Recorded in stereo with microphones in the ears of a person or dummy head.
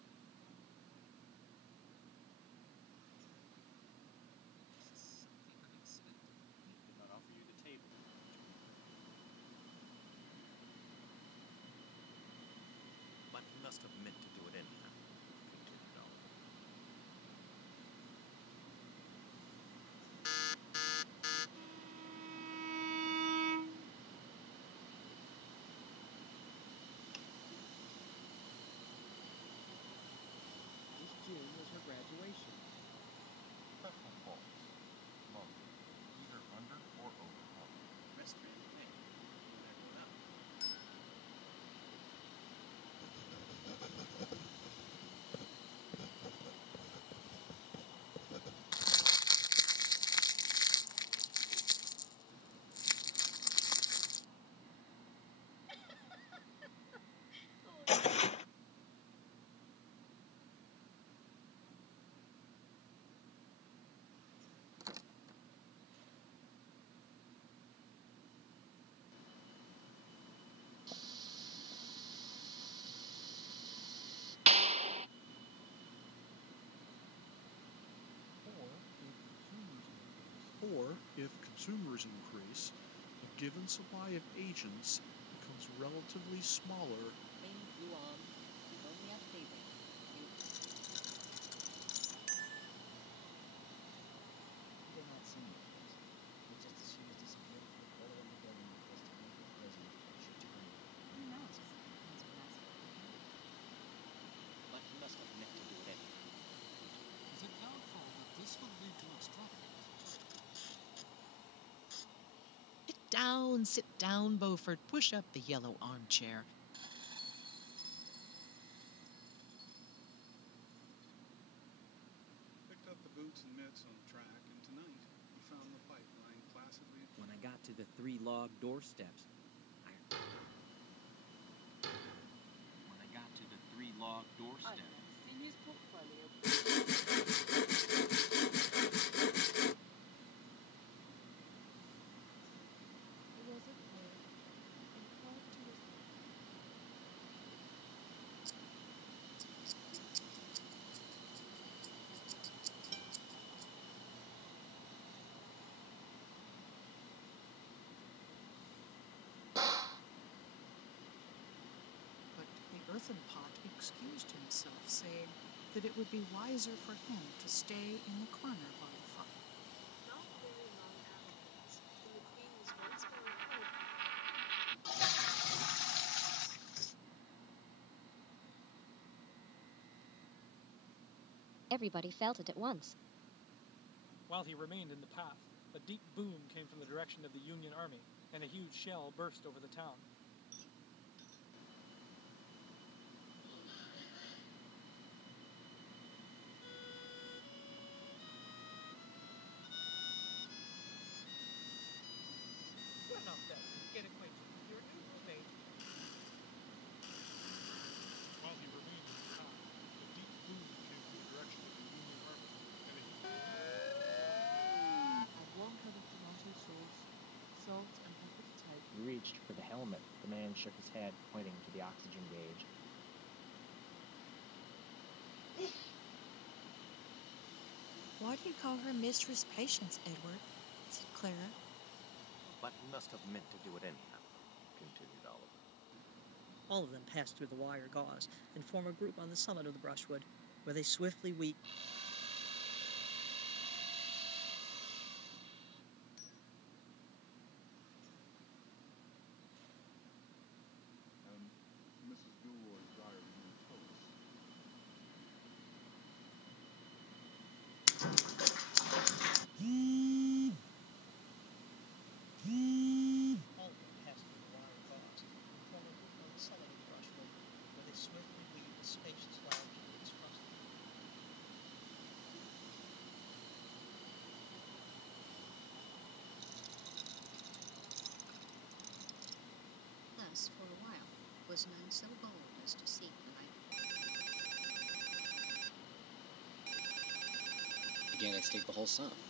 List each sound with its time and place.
4.8 s a man speaking: 75° right (ahead or behind)
6.9 s a man speaking: 50° left (ahead or behind)
13.3 s a man speaking: 65° left (ahead or behind)
20.2 s an alarm: 75° left (ahead or behind)
21.6 s a violin: 40° right (ahead or behind)
27.1 s a sliding door: 5° right (ahead or behind)
31.0 s a man speaking: 40° left (ahead or behind)
33.8 s a man speaking: 20° right (ahead or behind)
38.1 s a man speaking: 75° right (ahead or behind)
40.6 s a bell: 50° left (ahead or behind)
43.0 s writing: 35° left (ahead or behind)
48.7 s crumpling: 25° left (ahead or behind)
55.7 s a giggle: centre (ahead or behind)
57.9 s tearing paper: 40° left (ahead or behind)
64.8 s tearing paper: 15° right (ahead or behind)
70.9 s a running tap: 25° right (ahead or behind)
74.5 s a clap: 35° right (ahead or behind)
78.5 s a man speaking: 30° right (ahead or behind)
80.6 s a man speaking: 65° left (ahead or behind)
87.4 s a man speaking: 35° right (ahead or behind)
90.4 s a dropped coin: 70° left (ahead or behind)
92.3 s a bell: 45° right (ahead or behind)
94.9 s a man speaking: 60° left (ahead or behind)
101.2 s a woman speaking: 10° right (ahead or behind)
104.7 s a man speaking: 40° right (ahead or behind)
107.3 s a man speaking: 75° left (ahead or behind)
110.0 s tape being pulled: 75° left (ahead or behind)
112.9 s a woman speaking: 70° left (ahead or behind)
116.7 s dishes clattering: 25° right (ahead or behind)
122.6 s a man speaking: 65° right (ahead or behind)
127.2 s a man speaking: 60° right (ahead or behind)
130.1 s a thud: 75° right (ahead or behind)
132.9 s a man speaking: 10° right (ahead or behind)
134.6 s a woman speaking: 25° right (ahead or behind)
136.4 s sawing: 50° left (ahead or behind)
143.4 s a woman speaking: 45° right (ahead or behind)
148.4 s scissors: 70° right (ahead or behind)
152.9 s a guitar: 40° right (ahead or behind)
159.6 s a gunshot: 20° right (ahead or behind)
162.4 s a woman speaking: 80° left
170.0 s a woman speaking: 85° left
172.7 s a dropped coin: 55° right (ahead or behind)
174.8 s a toilet flushing: 60° left (ahead or behind)
181.7 s a woman speaking: 25° right (ahead or behind)
184.3 s a man speaking: 30° left (ahead or behind)
190.5 s a rattle: 90° right
193.4 s a shout: 60° left (ahead or behind)
196.6 s a violin: 75° left (ahead or behind)
203.0 s a woman speaking: 60° left (ahead or behind)
205.8 s a blender: 80° left
208.4 s a man speaking: 60° left (ahead or behind)
213.2 s a siren: 60° left (ahead or behind); by 215.3 s 70° left (ahead or behind)
215.4 s a woman speaking: 70° right (ahead or behind)
218.9 s a man speaking: 15° right (ahead or behind)
225.6 s a sneeze: 35° left (ahead or behind)
228.2 s a woman speaking: 75° left (ahead or behind)
232.6 s a man speaking: 15° left (ahead or behind)
236.7 s a man speaking: 55° right (ahead or behind)
241.6 s a drill: 30° right (ahead or behind)
246.2 s a bell: 60° left (ahead or behind)
251.2 s a man speaking: 20° left (ahead or behind)
257.9 s scissors: 75° left (ahead or behind)
259.6 s a phone buzzing: 35° right (ahead or behind)
263.6 s a man speaking: 55° left (ahead or behind)
269.5 s breaking glass: 70° left (ahead or behind)
276.4 s a dropped coin: 60° right (ahead or behind)
280.2 s a woman speaking: 70° right (ahead or behind)
283.7 s a ringtone: 50° right (ahead or behind)
288.1 s a man speaking: 35° right (ahead or behind)